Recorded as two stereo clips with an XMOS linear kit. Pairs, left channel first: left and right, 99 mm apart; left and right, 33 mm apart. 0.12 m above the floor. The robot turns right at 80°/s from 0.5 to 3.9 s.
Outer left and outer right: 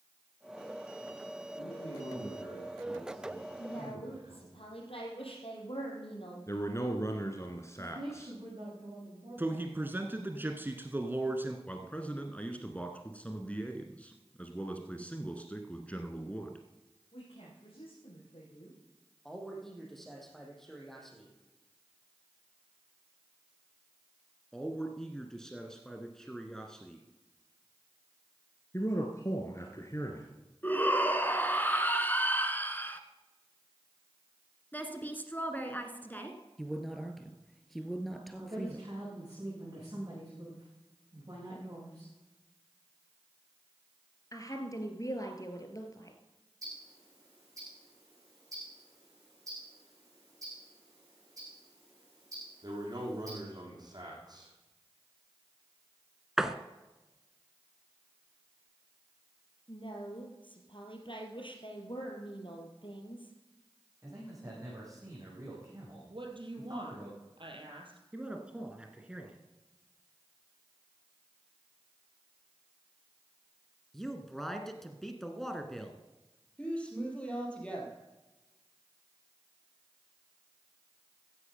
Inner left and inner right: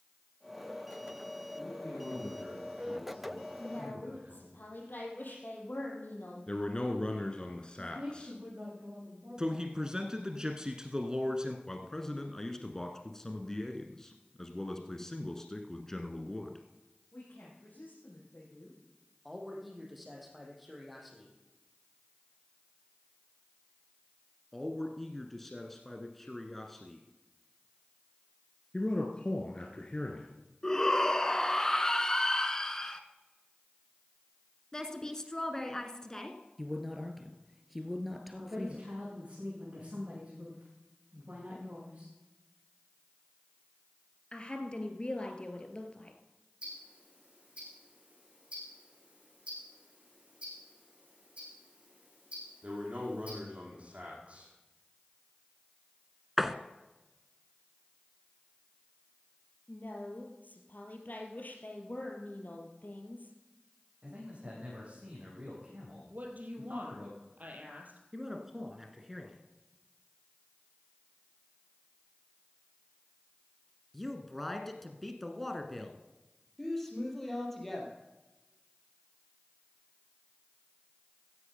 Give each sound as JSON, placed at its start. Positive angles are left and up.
{"t": 1.6, "sound": "a man speaking", "azimuth_deg": 85, "distance_m": 5.0}
{"t": 3.6, "sound": "a woman speaking", "side_deg": 60, "distance_m": 5.0}
{"t": 6.5, "sound": "a man speaking", "side_deg": 30, "distance_m": 1.3}
{"t": 7.8, "sound": "a woman speaking", "side_deg": -60, "distance_m": 8.5}
{"t": 9.4, "sound": "a man speaking", "side_deg": -20, "distance_m": 1.2}
{"t": 11.7, "sound": "a man speaking", "side_deg": 15, "distance_m": 1.2}
{"t": 17.1, "sound": "a woman speaking", "side_deg": 75, "distance_m": 6.0}
{"t": 19.2, "sound": "a man speaking", "side_deg": 5, "distance_m": 4.0}
{"t": 24.5, "sound": "a man speaking", "side_deg": 5, "distance_m": 1.3}
{"t": 28.7, "sound": "a man speaking", "side_deg": 30, "distance_m": 1.5}
{"t": 30.6, "sound": "a shout", "side_deg": 20, "distance_m": 1.2}
{"t": 34.7, "sound": "a woman speaking", "side_deg": 20, "distance_m": 1.5}
{"t": 36.6, "sound": "a man speaking", "side_deg": 0, "distance_m": 1.7}
{"t": 38.4, "sound": "a woman speaking", "side_deg": -40, "distance_m": 8.0}
{"t": 44.3, "sound": "a woman speaking", "side_deg": 35, "distance_m": 2.0}
{"t": 46.6, "sound": "ticking", "side_deg": -35, "distance_m": 8.0}
{"t": 52.6, "sound": "a man speaking", "side_deg": -45, "distance_m": 5.0}
{"t": 56.4, "sound": "a door slam", "side_deg": -5, "distance_m": 0.8}
{"t": 59.7, "sound": "a woman speaking", "side_deg": 60, "distance_m": 3.0}
{"t": 64.0, "sound": "a man speaking", "side_deg": -35, "distance_m": 7.5}
{"t": 66.1, "sound": "a woman speaking", "side_deg": -60, "distance_m": 3.0}
{"t": 68.1, "sound": "a man speaking", "side_deg": -10, "distance_m": 1.8}
{"t": 73.9, "sound": "a man speaking", "side_deg": 5, "distance_m": 1.4}
{"t": 76.6, "sound": "a woman speaking", "side_deg": 10, "distance_m": 3.5}